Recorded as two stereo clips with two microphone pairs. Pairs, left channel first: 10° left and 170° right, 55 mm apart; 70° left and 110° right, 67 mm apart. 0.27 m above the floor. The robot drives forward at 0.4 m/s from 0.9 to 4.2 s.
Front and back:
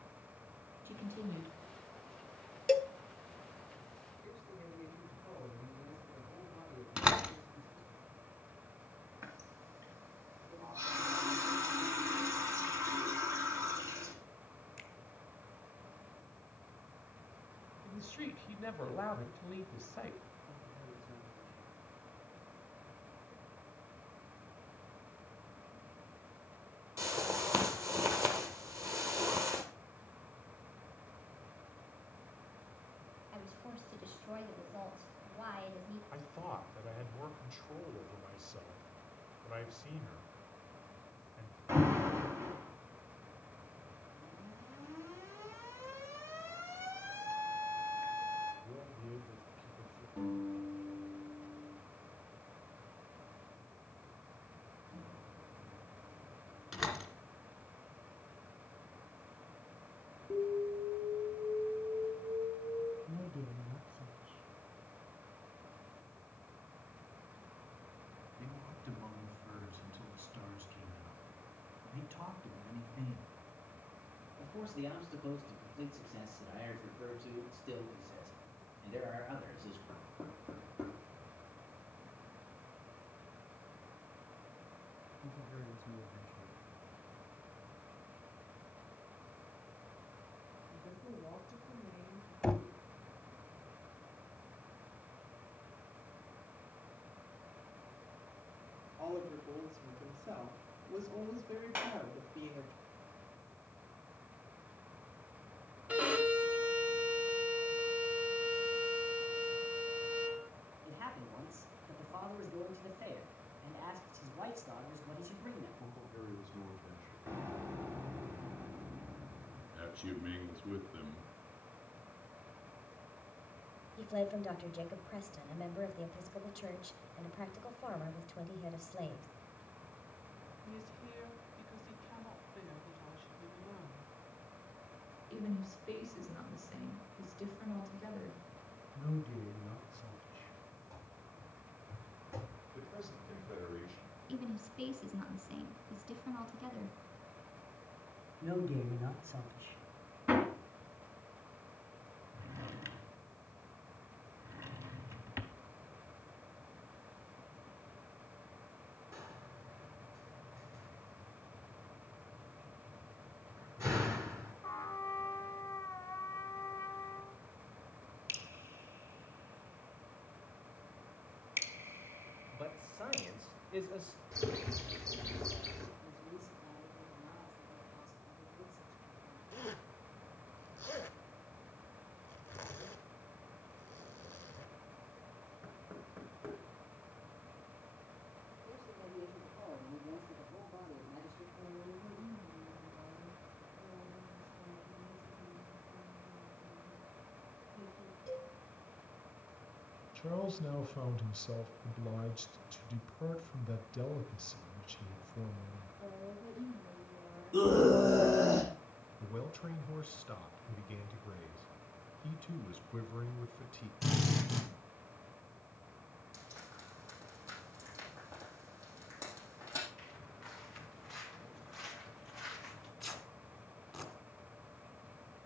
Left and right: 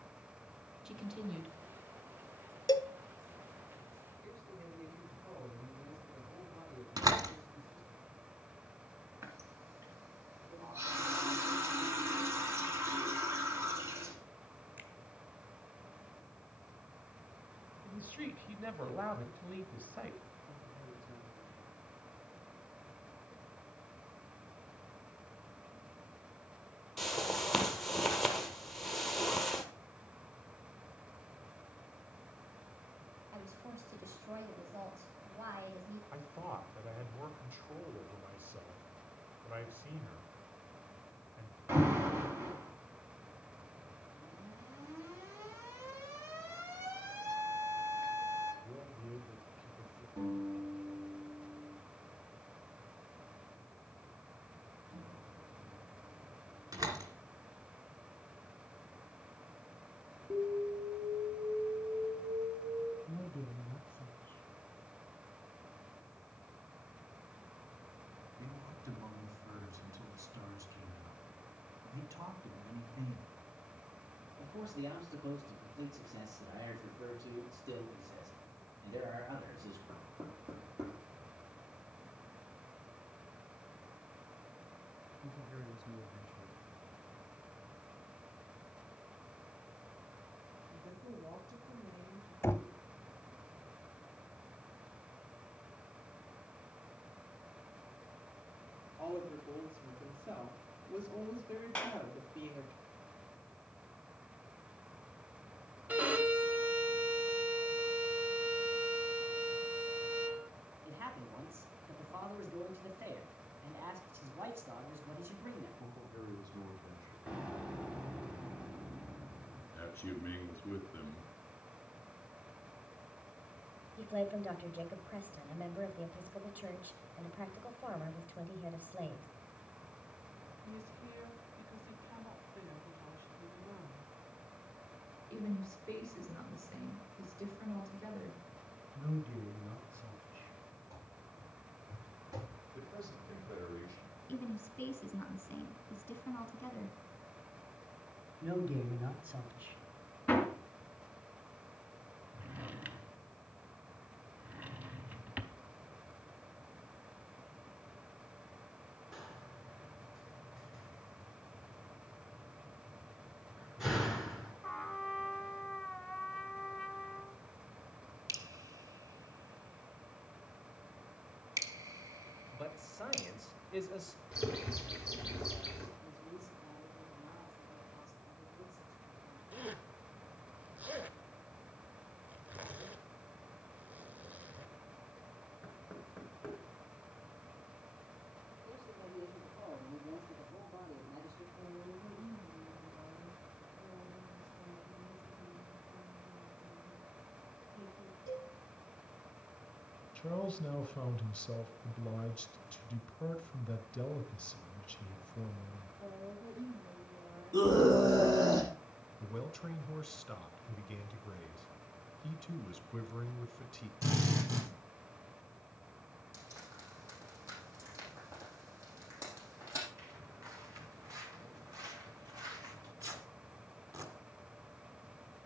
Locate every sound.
0.8 s a woman speaking: 175° left, 2 m
2.7 s a cowbell: 90° left, 0.7 m; by 2.9 s 100° left, 0.7 m
4.2 s a man speaking: 60° right, 5.5 m
7.0 s a door slam: 100° right, 1.6 m
9.2 s a running tap: 155° right, 2 m
14.8 s a finger snap: 70° right, 1.6 m
17.9 s a woman speaking: 50° right, 1.5 m
20.5 s a man speaking: 110° right, 9 m
27.0 s a whoosh: 160° left, 1.8 m
33.3 s a woman speaking: 125° right, 1.3 m
36.1 s a man speaking: 105° right, 1.4 m
41.7 s an alarm: 155° right, 2.5 m
48.6 s a man speaking: 145° right, 1.0 m
50.2 s a guitar: 105° right, 4.5 m
54.9 s a microwave: 165° right, 6.5 m
56.7 s a door slam: 85° right, 2.5 m
60.3 s an alarm: 110° right, 4 m
63.1 s a man speaking: 130° left, 3 m
68.4 s a man speaking: 130° right, 2.5 m
74.4 s a man speaking: 110° right, 7.5 m
79.9 s knocking: 110° right, 5 m
85.2 s a man speaking: 40° right, 2.5 m
90.7 s a woman speaking: 100° right, 5 m
92.4 s knocking: 85° left, 0.7 m
99.0 s a woman speaking: 165° right, 5 m
101.8 s a clap: 145° left, 1.9 m
105.9 s a violin: 145° right, 0.7 m
110.8 s a man speaking: 155° right, 2.0 m
115.8 s a man speaking: 110° right, 8.5 m
117.3 s an explosion: 175° right, 1.8 m
119.7 s a man speaking: 140° left, 3.5 m
124.0 s a woman speaking: 65° right, 1.7 m
130.6 s a woman speaking: 75° right, 2.0 m
135.3 s a woman speaking: 75° right, 4.5 m
138.9 s a man speaking: 60° right, 2.5 m
140.9 s running footsteps: 145° right, 5.5 m; by 142.6 s 130° right, 5.5 m
142.7 s a man speaking: 100° right, 9 m
144.3 s a woman speaking: 130° left, 2.0 m
148.4 s a man speaking: 165° right, 1.5 m
150.3 s hammering: 140° left, 3 m
152.3 s a drawer: 170° right, 0.8 m
159.1 s a door slam: 165° left, 2.5 m
164.6 s a trumpet: 15° right, 0.8 m
168.3 s dripping: 135° right, 1.1 m
172.5 s a man speaking: 170° left, 1.1 m
174.3 s a bird: straight behind, 4.5 m
176.0 s a woman speaking: 135° right, 7.5 m
179.5 s a zipper: 40° right, 0.8 m
185.6 s knocking: 155° left, 3 m
188.7 s a man speaking: 135° right, 9 m
191.6 s a woman speaking: 155° right, 2.5 m
198.3 s a cowbell: 105° right, 8 m
200.2 s a man speaking: 45° left, 1.1 m
206.0 s a woman speaking: 145° right, 5.5 m
207.5 s a scream: 125° right, 6.5 m
209.2 s a man speaking: straight ahead, 1.2 m
214.0 s a drill: 80° right, 5.5 m
216.3 s frying: 155° right, 5 m
220.0 s footsteps: 70° right, 4.5 m; by 222.9 s 90° right, 6 m
223.0 s tearing paper: 80° right, 2.5 m